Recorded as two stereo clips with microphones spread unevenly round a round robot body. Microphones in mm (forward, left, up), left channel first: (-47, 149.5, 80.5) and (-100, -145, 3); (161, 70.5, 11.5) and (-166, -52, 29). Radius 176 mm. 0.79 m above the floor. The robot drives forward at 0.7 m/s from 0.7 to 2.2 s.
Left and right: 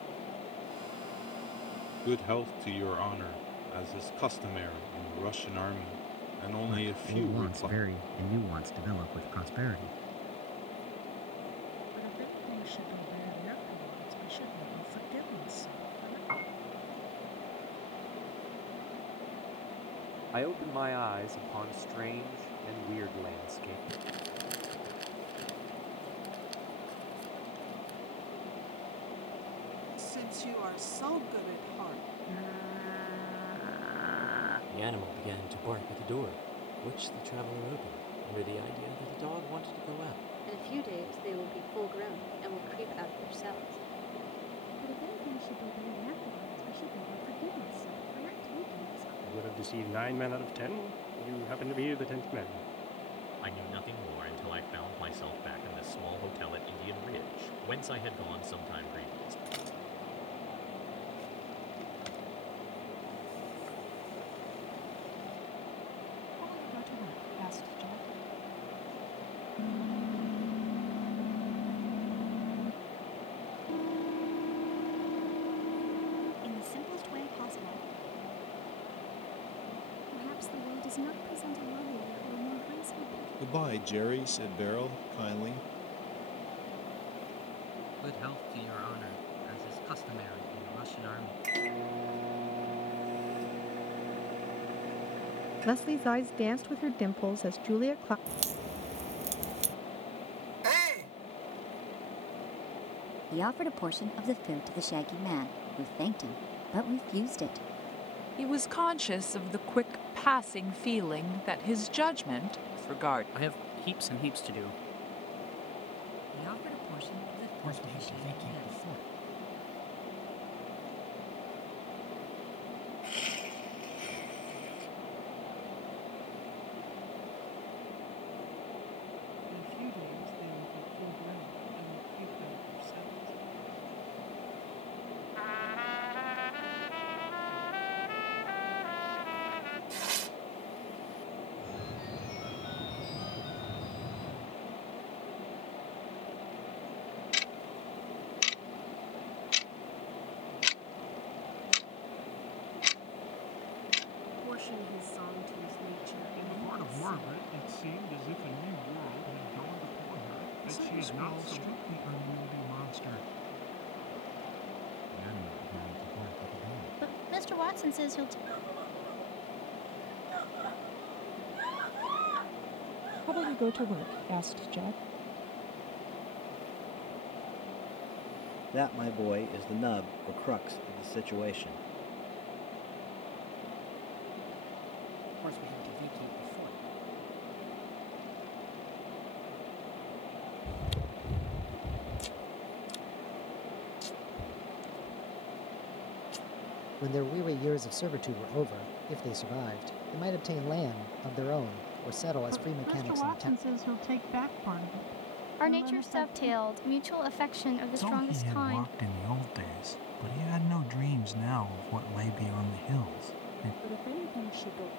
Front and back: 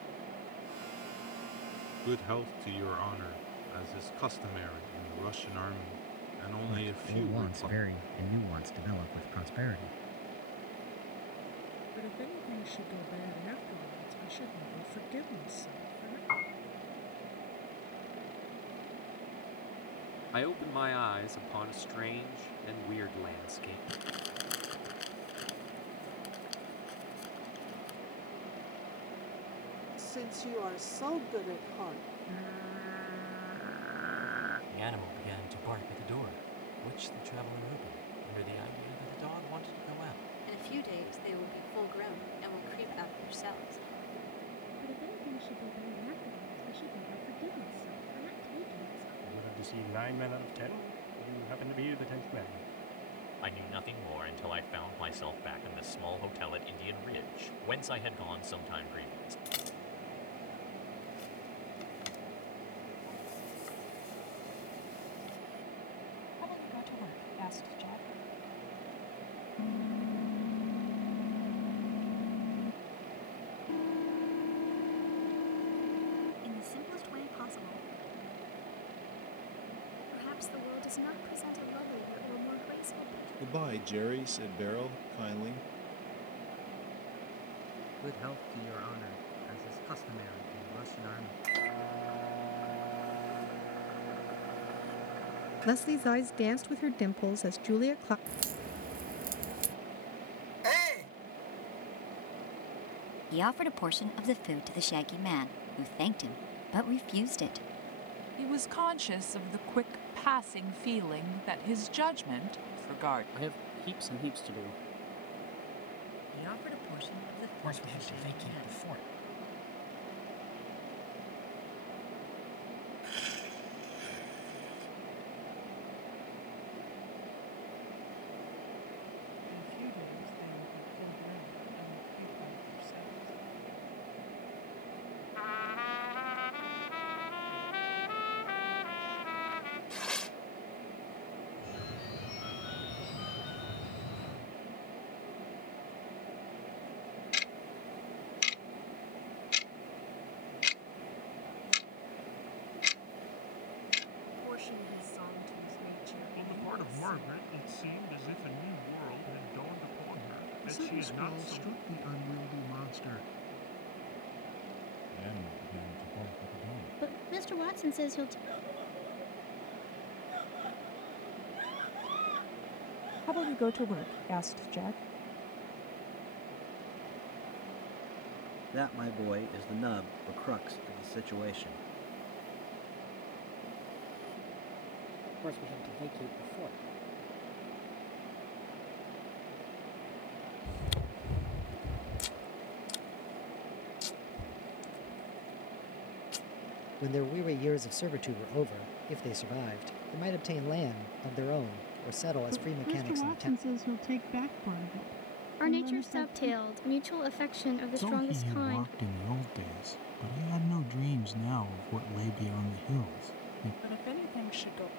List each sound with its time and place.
2.0 s a man speaking: 150° left
6.7 s a man speaking: 135° right
12.0 s a woman speaking: 80° left
16.3 s a piano: 15° right
20.3 s a man speaking: 25° right
23.9 s crumpling: 35° right
30.0 s a woman speaking: 80° right
32.3 s frying: 140° left
34.7 s a man speaking: 170° right
40.5 s a woman speaking: 10° right
44.8 s a woman speaking: 140° left
49.2 s a man speaking: 170° left
53.4 s a man speaking: 20° left
59.5 s dishes clattering: 10° right
66.4 s a woman speaking: 35° left
69.6 s typing on a keyboard: 35° left
76.4 s a woman speaking: 145° left
80.1 s a woman speaking: 15° left
83.4 s a man speaking: 155° left
88.0 s a man speaking: 120° left
91.4 s a microwave: 160° right
95.7 s a woman speaking: 20° right
98.3 s a crack: 105° right
100.6 s a shout: 125° right
103.3 s a woman speaking: 10° right
108.4 s a woman speaking: 175° left
113.3 s a man speaking: 120° left
116.3 s a woman speaking: 40° left
117.6 s a man speaking: 5° left
123.0 s laughter: 145° left
129.5 s a woman speaking: 135° right
135.3 s a trumpet: 65° left
139.9 s tearing paper: 70° right
141.6 s a phone ringing: 20° left
147.3 s ticking: 80° left
154.2 s a woman speaking: 145° right
156.3 s a man speaking: 35° left
160.6 s a man speaking: 75° left
165.1 s a man speaking: 50° right
167.0 s a woman speaking: 85° left
168.5 s a scream: 90° right
173.3 s a woman speaking: 55° right
178.7 s a man speaking: 150° left
185.4 s a man speaking: 80° right
190.7 s chewing: 5° left
197.0 s a man speaking: 10° right
202.5 s a woman speaking: 90° right
205.6 s a woman speaking: 75° left
208.0 s a man speaking: 95° left
213.8 s a woman speaking: 5° right